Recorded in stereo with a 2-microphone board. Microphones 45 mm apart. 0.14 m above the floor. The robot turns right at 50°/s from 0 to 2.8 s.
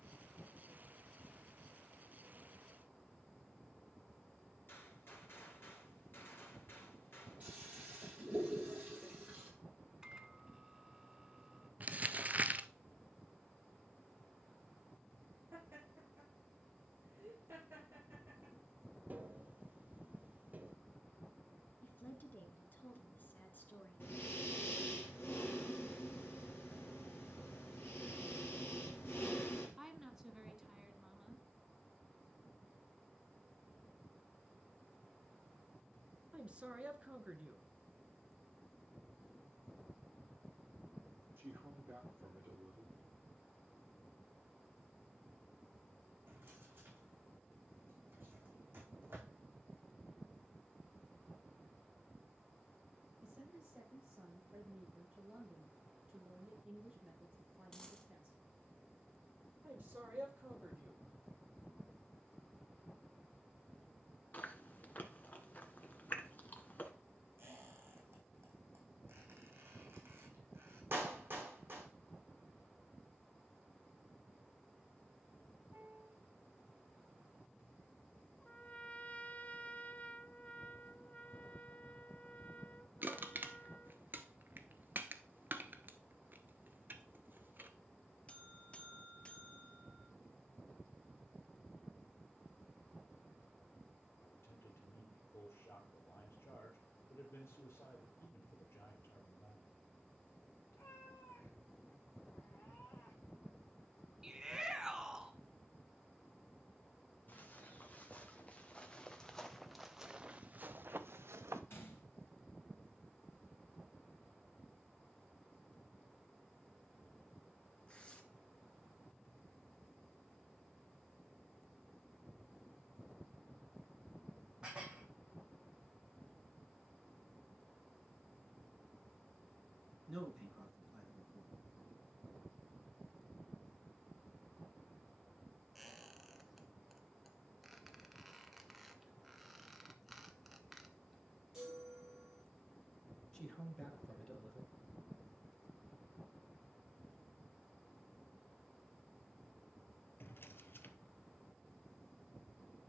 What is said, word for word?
It led to David told him the sad story. I am not so very tired, Mama. I'm sorry I've conquered you. She hung back from it a little. He sent his second son, Fred Meeker, to London to learn the English methods of fighting the pest. I'm sorry I've conquered you. Attempted to meet the full shock of the lion's charge would have been suicidal, even for the giant Tarman lion. Yeah! No, Pencroft, replied the reporter. She hung back from it a little.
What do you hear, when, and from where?
4.7 s a gunshot: 55° left (ahead or behind), 2.5 m
7.4 s a toilet flushing: 30° right (ahead or behind), 5 m
10.0 s a microwave: 15° right (ahead or behind), 0.8 m
11.8 s crumpling: 35° right (ahead or behind), 0.6 m
15.5 s laughter: 60° right (ahead or behind), 6.5 m
19.1 s tapping: 35° right (ahead or behind), 0.8 m
21.8 s a woman speaking: 45° left (ahead or behind), 2.0 m
24.0 s breathing: 50° left (ahead or behind), 3 m
29.8 s a woman speaking: 10° right (ahead or behind), 1.3 m
36.3 s a man speaking: 25° right (ahead or behind), 1.6 m
41.4 s a man speaking: 45° right (ahead or behind), 6.5 m
46.3 s a drawer: 45° right (ahead or behind), 5 m
53.2 s a woman speaking: 25° right (ahead or behind), 6 m
57.7 s a dropped coin: 15° left (ahead or behind), 2 m
59.6 s a man speaking: 35° right (ahead or behind), 8 m
64.3 s chewing: 40° left (ahead or behind), 1.5 m
67.4 s a squeak: 60° right (ahead or behind), 4.5 m
70.9 s a clap: 50° right (ahead or behind), 5 m
75.7 s a piano: 55° right (ahead or behind), 7 m
78.4 s a trumpet: 25° left (ahead or behind), 0.6 m
83.0 s crushing: 45° right (ahead or behind), 1.1 m
88.3 s a buzzer: 25° left (ahead or behind), 1.2 m
94.2 s a man speaking: 70° left (ahead or behind), 3 m
100.7 s a cat meowing: 85° left, 2.5 m
104.2 s a shout: 15° right (ahead or behind), 1.3 m
107.3 s footsteps: 40° left (ahead or behind), 2.5 m; by 111.6 s 75° right (ahead or behind), 1.3 m
111.7 s a gunshot: 60° left (ahead or behind), 3 m
117.9 s tearing paper: 25° left (ahead or behind), 1.5 m
124.6 s dishes clattering: 20° right (ahead or behind), 4.5 m
130.1 s a man speaking: 10° right (ahead or behind), 6 m
135.8 s a squeak: centre (ahead or behind), 1.0 m
141.5 s a chime: 15° right (ahead or behind), 5 m
143.3 s a man speaking: 15° left (ahead or behind), 3.5 m
150.2 s a drawer: 50° left (ahead or behind), 0.8 m